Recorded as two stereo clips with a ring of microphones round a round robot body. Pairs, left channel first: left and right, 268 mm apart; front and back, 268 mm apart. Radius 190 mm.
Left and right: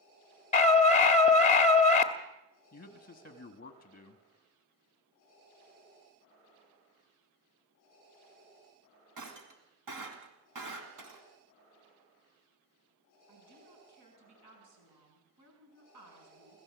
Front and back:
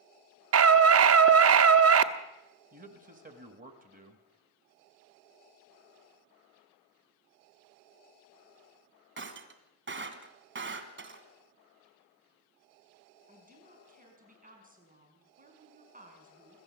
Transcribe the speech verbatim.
You hypnotists have your work to do. I do not care to be Absalom. Where will your eyes be?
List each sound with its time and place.
0.5 s a scream: 155° left, 0.9 m
2.7 s a man speaking: 130° left, 1.2 m
9.2 s breaking glass: 130° right, 1.9 m
13.3 s a woman speaking: 120° right, 6 m